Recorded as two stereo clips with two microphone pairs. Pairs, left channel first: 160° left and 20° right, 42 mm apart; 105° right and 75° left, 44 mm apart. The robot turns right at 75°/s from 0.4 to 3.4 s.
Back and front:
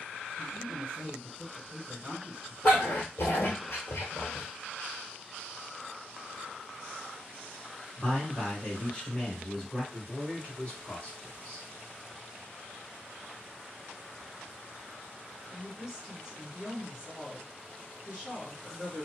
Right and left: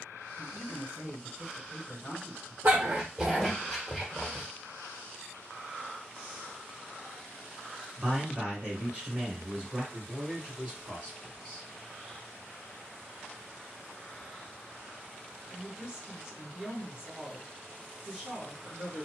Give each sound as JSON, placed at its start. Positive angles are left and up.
{"t": 0.4, "sound": "a man speaking", "azimuth_deg": 165, "distance_m": 1.7}
{"t": 2.6, "sound": "a dog barking", "azimuth_deg": 110, "distance_m": 0.9}
{"t": 8.0, "sound": "a man speaking", "azimuth_deg": 95, "distance_m": 1.8}
{"t": 9.9, "sound": "a man speaking", "azimuth_deg": 115, "distance_m": 2.0}
{"t": 15.5, "sound": "a woman speaking", "azimuth_deg": 30, "distance_m": 1.4}